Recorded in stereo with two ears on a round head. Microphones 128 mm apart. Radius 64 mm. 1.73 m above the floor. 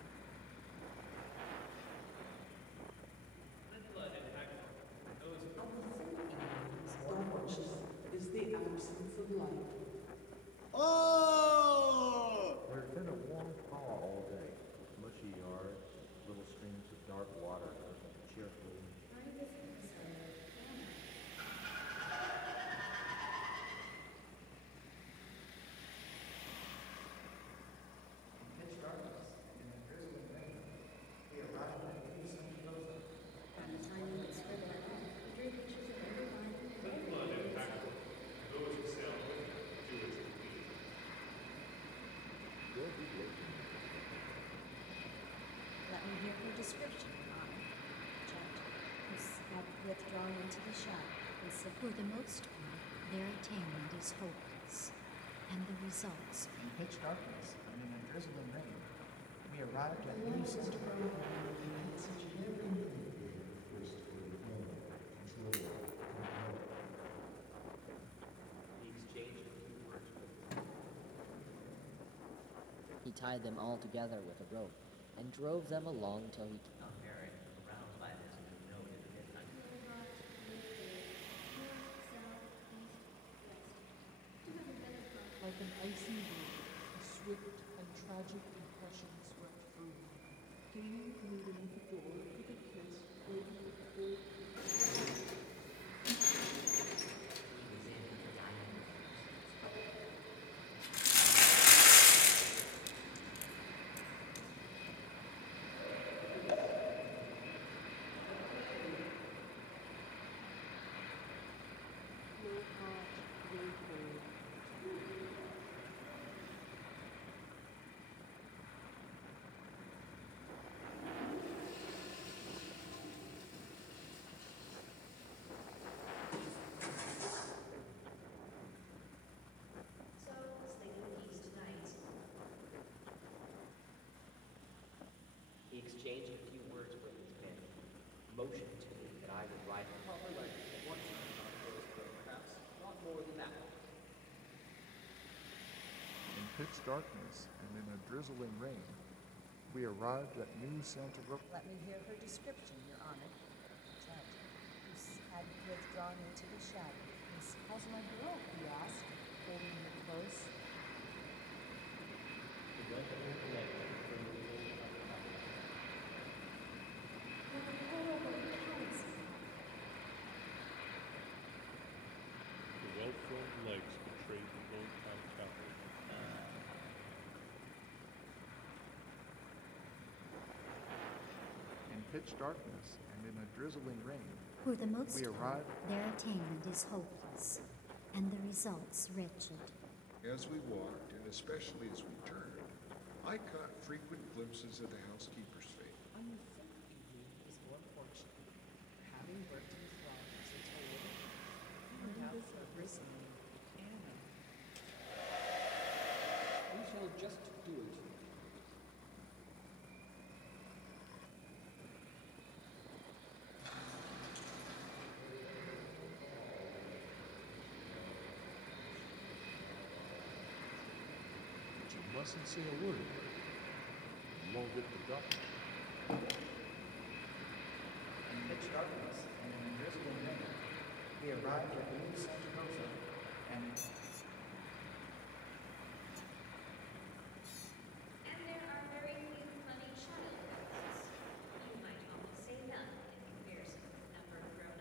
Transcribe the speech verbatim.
Is the absence of light. Oh! There's been a warm thaw all day. Mushy yards, little streams of dark water, cheerfully. Pitch darkness and the drizzling rain. We arrived at the San Jose. I'm finding it's for that. Three pictures of every line. Let blood impact those who sail with it to its complete. Let me hear her description, Mom. Gentle, who stepped withdrawn into the shadow and said, for the most part, their attainment is hopeless, and the results. In pitch darkness, I mean in drizzling rain, we arrived at New Center. He tied them all together with a rope and drove them along till he came out Eric, aroused by this new note at midnight. Like an icy wind, a swift and tragic impression swept through me. Gaining underneath the door with a kiss, waiting for the whole He exchanged a few words with his men, motioned to me that I would ride the proper length of one time on those perhaps not more than that. In pitch darkness and in a drizzling rain, we arrived at New Santa Rosa. Let me hear her description, Your Honor. Judge, who had withdrawn into the shadow. Miss how's my girl? He asked, holding her close. He went to her collector from the The well-formed legs betrayed the gold-topped capital. In pitch darkness and in a drizzling rain, for the most we arrived. Part, their attainment is hopeless, and the results wretched. As we walked, and especially as we turned, I caught frequent glimpses of the housekeeper's face. On the fifth evening was more fortunate, having worked in flowers until little, and out for risen Anna. We shall just do it. But you mustn't say a word. You won't get the doctor. In pitch darkness and in a drizzling rain, we arrived at New Santa Rosa and... And there are very few funny child ghosts. You might almost say none in comparison with the number of grown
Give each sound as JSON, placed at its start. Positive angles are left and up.
{"t": 3.7, "sound": "a man speaking", "side_deg": 80, "distance_m": 7.5}
{"t": 5.6, "sound": "a woman speaking", "side_deg": 50, "distance_m": 7.5}
{"t": 7.1, "sound": "a woman speaking", "side_deg": 55, "distance_m": 5.5}
{"t": 10.7, "sound": "a shout", "side_deg": 55, "distance_m": 1.0}
{"t": 12.7, "sound": "a man speaking", "side_deg": 20, "distance_m": 1.5}
{"t": 19.1, "sound": "a woman speaking", "side_deg": 75, "distance_m": 6.5}
{"t": 21.4, "sound": "a squeak", "side_deg": -5, "distance_m": 10.0}
{"t": 28.4, "sound": "a man speaking", "side_deg": 55, "distance_m": 7.5}
{"t": 33.6, "sound": "a woman speaking", "side_deg": 80, "distance_m": 4.5}
{"t": 36.8, "sound": "a man speaking", "side_deg": 60, "distance_m": 10.0}
{"t": 42.7, "sound": "a man speaking", "side_deg": -50, "distance_m": 1.0}
{"t": 45.9, "sound": "a woman speaking", "side_deg": 45, "distance_m": 1.8}
{"t": 51.8, "sound": "a woman speaking", "side_deg": -5, "distance_m": 0.9}
{"t": 56.6, "sound": "a man speaking", "side_deg": 45, "distance_m": 1.7}
{"t": 59.9, "sound": "a woman speaking", "side_deg": 75, "distance_m": 8.5}
{"t": 63.2, "sound": "a man speaking", "side_deg": 75, "distance_m": 7.5}
{"t": 65.5, "sound": "a crack", "side_deg": 5, "distance_m": 1.4}
{"t": 68.8, "sound": "a man speaking", "side_deg": 10, "distance_m": 6.0}
{"t": 70.5, "sound": "a sliding door", "side_deg": 65, "distance_m": 1.4}
{"t": 73.0, "sound": "a man speaking", "side_deg": -30, "distance_m": 0.5}
{"t": 76.8, "sound": "a man speaking", "side_deg": 75, "distance_m": 4.5}
{"t": 79.5, "sound": "a woman speaking", "side_deg": 65, "distance_m": 5.0}
{"t": 85.4, "sound": "a woman speaking", "side_deg": -25, "distance_m": 2.5}
{"t": 90.7, "sound": "a woman speaking", "side_deg": -30, "distance_m": 3.0}
{"t": 94.6, "sound": "dishes clattering", "side_deg": 70, "distance_m": 2.0}
{"t": 97.5, "sound": "a man speaking", "side_deg": 90, "distance_m": 6.5}
{"t": 99.6, "sound": "crumpling", "side_deg": 65, "distance_m": 4.0}
{"t": 105.7, "sound": "a man speaking", "side_deg": 85, "distance_m": 5.5}
{"t": 112.4, "sound": "a woman speaking", "side_deg": 25, "distance_m": 0.8}
{"t": 114.5, "sound": "a man speaking", "side_deg": 20, "distance_m": 7.5}
{"t": 120.9, "sound": "a toilet flushing", "side_deg": 65, "distance_m": 3.5}
{"t": 126.2, "sound": "crushing", "side_deg": 15, "distance_m": 2.5}
{"t": 130.2, "sound": "a woman speaking", "side_deg": 80, "distance_m": 9.5}
{"t": 135.7, "sound": "a man speaking", "side_deg": -30, "distance_m": 3.5}
{"t": 139.9, "sound": "a man speaking", "side_deg": 15, "distance_m": 3.5}
{"t": 146.3, "sound": "a man speaking", "side_deg": -20, "distance_m": 0.5}
{"t": 151.5, "sound": "a woman speaking", "side_deg": -25, "distance_m": 0.9}
{"t": 157.7, "sound": "a woman speaking", "side_deg": 35, "distance_m": 1.2}
{"t": 162.8, "sound": "a man speaking", "side_deg": 55, "distance_m": 3.0}
{"t": 167.5, "sound": "a woman speaking", "side_deg": -10, "distance_m": 5.0}
{"t": 172.8, "sound": "a man speaking", "side_deg": -55, "distance_m": 0.7}
{"t": 176.1, "sound": "a piano", "side_deg": -40, "distance_m": 1.8}
{"t": 181.9, "sound": "a man speaking", "side_deg": -10, "distance_m": 0.6}
{"t": 184.7, "sound": "a woman speaking", "side_deg": 15, "distance_m": 0.8}
{"t": 190.2, "sound": "a man speaking", "side_deg": 80, "distance_m": 1.4}
{"t": 196.1, "sound": "a woman speaking", "side_deg": 60, "distance_m": 1.5}
{"t": 202.0, "sound": "a woman speaking", "side_deg": -55, "distance_m": 1.2}
{"t": 204.8, "sound": "a hair dryer", "side_deg": 50, "distance_m": 4.0}
{"t": 206.7, "sound": "a man speaking", "side_deg": -30, "distance_m": 3.0}
{"t": 213.6, "sound": "frying", "side_deg": 30, "distance_m": 8.5}
{"t": 215.2, "sound": "a man speaking", "side_deg": 85, "distance_m": 7.5}
{"t": 221.8, "sound": "a man speaking", "side_deg": -30, "distance_m": 0.9}
{"t": 225.3, "sound": "tapping", "side_deg": 50, "distance_m": 1.9}
{"t": 228.3, "sound": "a man speaking", "side_deg": 60, "distance_m": 4.5}
{"t": 233.8, "sound": "a squeak", "side_deg": 45, "distance_m": 1.0}
{"t": 238.2, "sound": "a woman speaking", "side_deg": 90, "distance_m": 7.0}